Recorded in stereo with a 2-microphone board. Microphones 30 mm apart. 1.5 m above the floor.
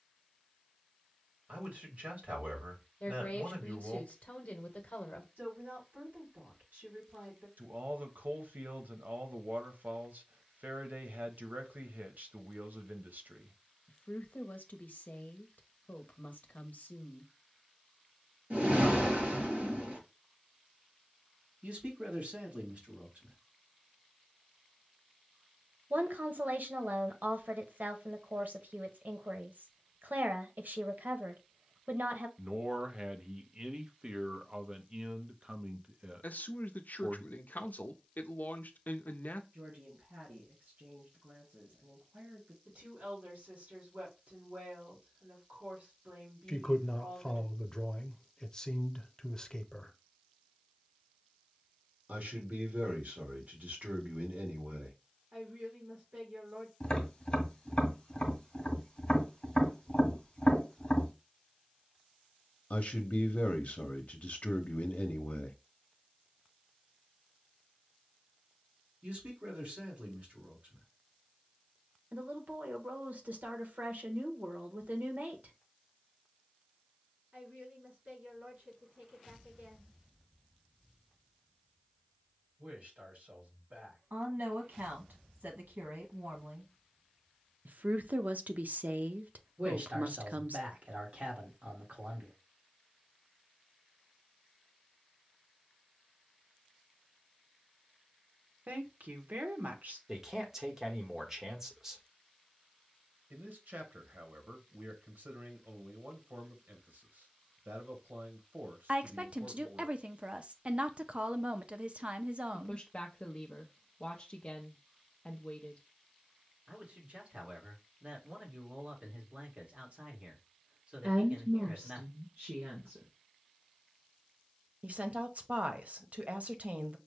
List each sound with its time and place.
1.5 s a man speaking: 55° right (ahead or behind), 3.5 m
3.0 s a woman speaking: 45° left (ahead or behind), 1.1 m
5.4 s a woman speaking: 60° right (ahead or behind), 3.5 m
7.6 s a man speaking: 75° right (ahead or behind), 0.9 m
13.9 s a woman speaking: 65° left (ahead or behind), 0.8 m
18.5 s a whoosh: 60° right (ahead or behind), 3 m
21.6 s a man speaking: 45° right (ahead or behind), 3 m
25.9 s a woman speaking: 70° right (ahead or behind), 0.8 m
32.4 s a man speaking: 30° right (ahead or behind), 0.7 m
36.2 s a man speaking: 65° left (ahead or behind), 0.6 m
39.5 s a woman speaking: 75° right (ahead or behind), 2.5 m
42.6 s a woman speaking: 60° right (ahead or behind), 3 m
46.5 s a man speaking: 25° left (ahead or behind), 0.7 m
52.1 s a man speaking: 55° right (ahead or behind), 1.9 m
55.3 s a woman speaking: 60° right (ahead or behind), 1.4 m
56.8 s tapping: 30° left (ahead or behind), 1.5 m
62.7 s a man speaking: 55° left (ahead or behind), 0.6 m
69.0 s a man speaking: 55° right (ahead or behind), 2 m
72.1 s a woman speaking: 65° right (ahead or behind), 1.2 m
77.3 s a woman speaking: 65° right (ahead or behind), 3.5 m
82.6 s a man speaking: 50° right (ahead or behind), 3.5 m
84.1 s a woman speaking: 75° right (ahead or behind), 1.8 m
87.7 s a woman speaking: 65° right (ahead or behind), 0.6 m
89.6 s a man speaking: 50° right (ahead or behind), 1.6 m
98.7 s a woman speaking: 70° right (ahead or behind), 0.9 m
100.1 s a man speaking: 15° right (ahead or behind), 1.1 m
103.3 s a man speaking: 75° right (ahead or behind), 1.3 m
108.9 s a woman speaking: 40° right (ahead or behind), 0.5 m
112.5 s a woman speaking: 25° left (ahead or behind), 0.5 m
116.7 s a man speaking: 40° right (ahead or behind), 1.7 m
121.0 s a woman speaking: 85° right, 1.7 m
124.8 s a woman speaking: 50° right (ahead or behind), 0.7 m